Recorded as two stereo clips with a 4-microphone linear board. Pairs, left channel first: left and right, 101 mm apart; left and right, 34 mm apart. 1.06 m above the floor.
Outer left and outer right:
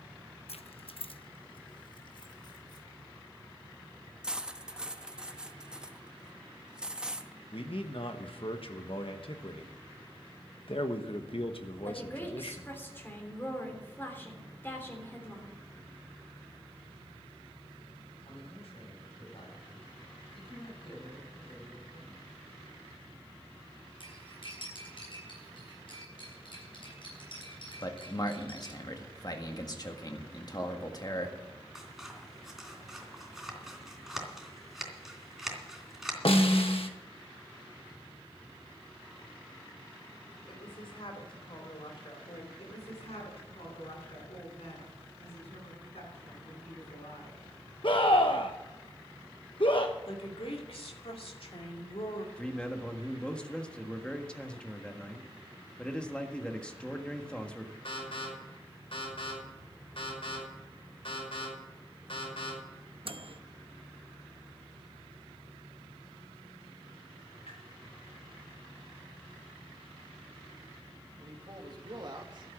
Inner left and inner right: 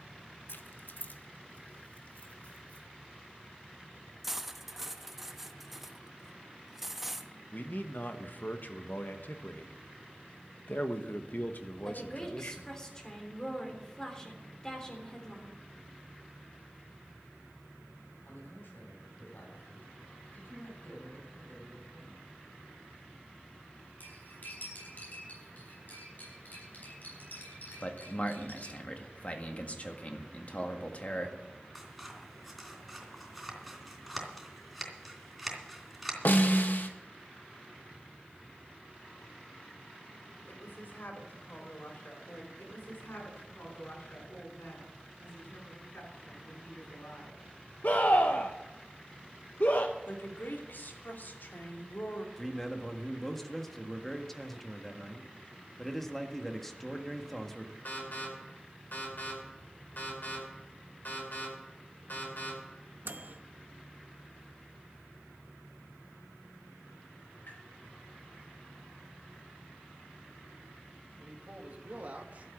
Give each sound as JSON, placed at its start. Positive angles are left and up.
{"t": 0.5, "sound": "keys jangling", "side_deg": 80, "distance_m": 0.6}
{"t": 4.2, "sound": "cutlery clinking", "side_deg": -10, "distance_m": 0.6}
{"t": 7.5, "sound": "a man speaking", "side_deg": 60, "distance_m": 1.3}
{"t": 11.8, "sound": "a woman speaking", "side_deg": 20, "distance_m": 3.5}
{"t": 18.2, "sound": "a man speaking", "side_deg": 85, "distance_m": 6.5}
{"t": 24.0, "sound": "cutlery clinking", "side_deg": 60, "distance_m": 5.5}
{"t": 27.8, "sound": "a man speaking", "side_deg": 40, "distance_m": 1.7}
{"t": 31.8, "sound": "scissors", "side_deg": -5, "distance_m": 3.0}
{"t": 36.2, "sound": "a snare drum", "side_deg": 65, "distance_m": 1.4}
{"t": 40.5, "sound": "a woman speaking", "side_deg": 60, "distance_m": 4.0}
{"t": 42.6, "sound": "a woman speaking", "side_deg": 90, "distance_m": 8.5}
{"t": 47.8, "sound": "a scream", "side_deg": 60, "distance_m": 0.9}
{"t": 50.1, "sound": "a woman speaking", "side_deg": 70, "distance_m": 2.5}
{"t": 52.4, "sound": "a man speaking", "side_deg": 10, "distance_m": 1.5}
{"t": 57.9, "sound": "an alarm", "side_deg": 65, "distance_m": 5.0}
{"t": 63.0, "sound": "a microwave", "side_deg": -65, "distance_m": 0.7}
{"t": 67.5, "sound": "tapping", "side_deg": 70, "distance_m": 8.5}
{"t": 71.2, "sound": "a man speaking", "side_deg": -45, "distance_m": 1.9}